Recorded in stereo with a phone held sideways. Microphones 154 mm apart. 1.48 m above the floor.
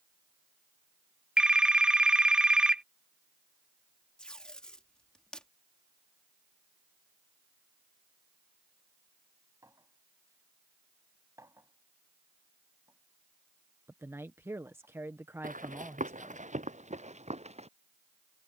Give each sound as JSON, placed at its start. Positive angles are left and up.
{"t": 1.4, "sound": "a phone ringing", "side_deg": -5}
{"t": 4.2, "sound": "tape being pulled", "side_deg": 5}
{"t": 9.6, "sound": "a clink", "side_deg": -20}
{"t": 13.9, "sound": "a man speaking", "side_deg": -15}
{"t": 15.4, "sound": "running footsteps", "side_deg": -60}